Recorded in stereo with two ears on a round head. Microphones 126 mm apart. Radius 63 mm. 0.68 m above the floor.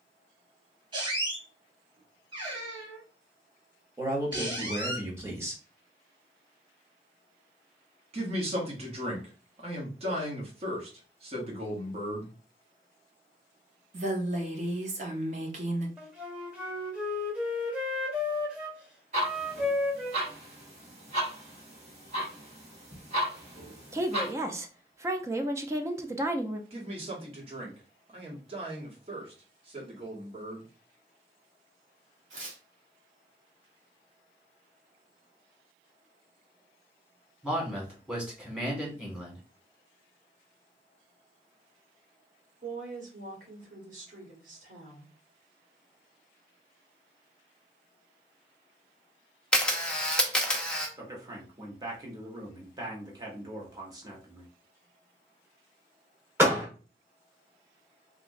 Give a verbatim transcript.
Or I will take you wherever you please. Give me something to drink. I am dying of thirst, said the golden bird. The ladies are making the... Kavia, yes. Frankly, when she came into the dining room... Give me something to drink. I am dying of thirst, said the golden bird. Monmouth was to command in England. Boy is walking through the street of his town. Doctor Frank went back into the room and banged the cabin door upon snappingly.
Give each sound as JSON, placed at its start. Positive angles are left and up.
{"t": 0.9, "sound": "a squeak", "side_deg": -35, "distance_m": 2.0}
{"t": 4.0, "sound": "a man speaking", "side_deg": -20, "distance_m": 1.3}
{"t": 8.1, "sound": "a man speaking", "side_deg": -45, "distance_m": 1.5}
{"t": 13.9, "sound": "a woman speaking", "side_deg": -55, "distance_m": 1.1}
{"t": 16.0, "sound": "a flute", "side_deg": -10, "distance_m": 1.1}
{"t": 19.1, "sound": "ticking", "side_deg": -50, "distance_m": 2.0}
{"t": 23.9, "sound": "a woman speaking", "side_deg": -20, "distance_m": 0.5}
{"t": 26.7, "sound": "a man speaking", "side_deg": -40, "distance_m": 1.5}
{"t": 32.3, "sound": "tearing paper", "side_deg": -55, "distance_m": 1.6}
{"t": 37.4, "sound": "a man speaking", "side_deg": -5, "distance_m": 2.0}
{"t": 42.6, "sound": "a woman speaking", "side_deg": -60, "distance_m": 1.8}
{"t": 49.5, "sound": "a camera shutter", "side_deg": 5, "distance_m": 0.7}
{"t": 51.0, "sound": "a man speaking", "side_deg": -25, "distance_m": 1.3}
{"t": 56.4, "sound": "a door slam", "side_deg": -15, "distance_m": 1.6}